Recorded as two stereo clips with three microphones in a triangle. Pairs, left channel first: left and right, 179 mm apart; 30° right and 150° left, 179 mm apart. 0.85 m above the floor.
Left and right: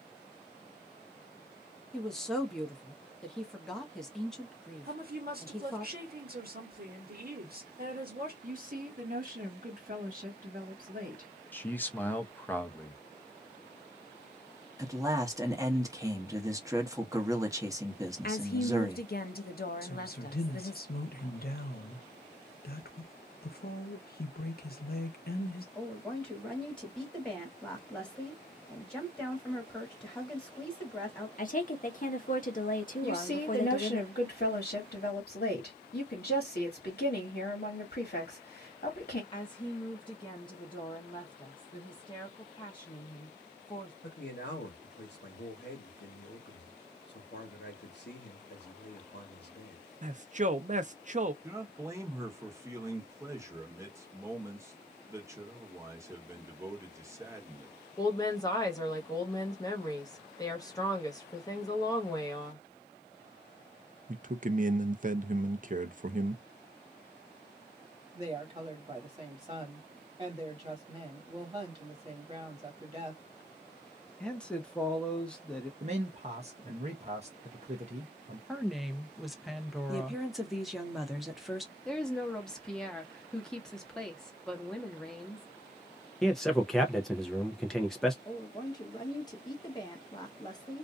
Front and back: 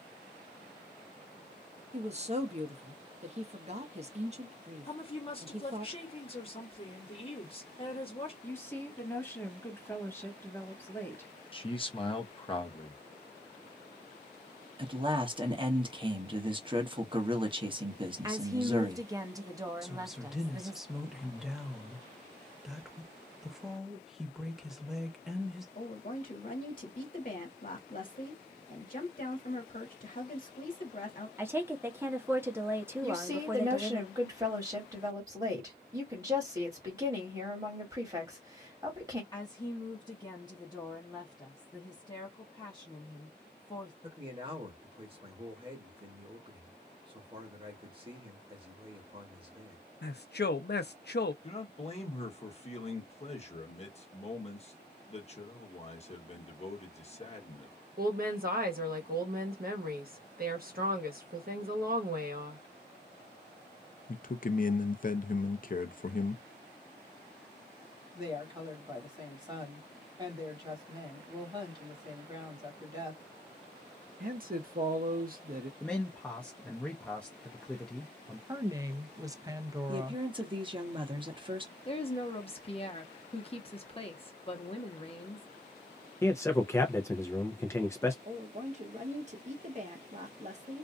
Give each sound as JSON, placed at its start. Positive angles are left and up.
{"t": 1.9, "sound": "a woman speaking", "azimuth_deg": 175, "distance_m": 0.8}
{"t": 4.9, "sound": "a woman speaking", "azimuth_deg": -85, "distance_m": 1.5}
{"t": 8.4, "sound": "a woman speaking", "azimuth_deg": -105, "distance_m": 1.3}
{"t": 11.5, "sound": "a man speaking", "azimuth_deg": 15, "distance_m": 0.7}
{"t": 14.8, "sound": "a man speaking", "azimuth_deg": -155, "distance_m": 0.9}
{"t": 18.2, "sound": "a woman speaking", "azimuth_deg": 85, "distance_m": 0.6}
{"t": 19.8, "sound": "a woman speaking", "azimuth_deg": 60, "distance_m": 0.9}
{"t": 25.8, "sound": "a woman speaking", "azimuth_deg": 5, "distance_m": 1.4}
{"t": 31.4, "sound": "a woman speaking", "azimuth_deg": 80, "distance_m": 0.9}
{"t": 33.0, "sound": "a woman speaking", "azimuth_deg": 90, "distance_m": 1.3}
{"t": 39.3, "sound": "a woman speaking", "azimuth_deg": 30, "distance_m": 0.8}
{"t": 44.0, "sound": "a man speaking", "azimuth_deg": 90, "distance_m": 1.1}
{"t": 50.0, "sound": "a man speaking", "azimuth_deg": -45, "distance_m": 0.7}
{"t": 51.4, "sound": "a man speaking", "azimuth_deg": -25, "distance_m": 1.1}
{"t": 58.0, "sound": "a woman speaking", "azimuth_deg": 155, "distance_m": 1.1}
{"t": 64.1, "sound": "a man speaking", "azimuth_deg": -55, "distance_m": 0.6}
{"t": 68.1, "sound": "a woman speaking", "azimuth_deg": -150, "distance_m": 1.3}
{"t": 74.2, "sound": "a man speaking", "azimuth_deg": 175, "distance_m": 0.8}
{"t": 75.8, "sound": "a man speaking", "azimuth_deg": -110, "distance_m": 0.6}
{"t": 78.5, "sound": "a woman speaking", "azimuth_deg": 180, "distance_m": 0.6}
{"t": 79.9, "sound": "a woman speaking", "azimuth_deg": 180, "distance_m": 1.0}
{"t": 81.8, "sound": "a woman speaking", "azimuth_deg": 5, "distance_m": 1.0}
{"t": 86.2, "sound": "a man speaking", "azimuth_deg": 10, "distance_m": 0.6}
{"t": 88.2, "sound": "a woman speaking", "azimuth_deg": 145, "distance_m": 0.9}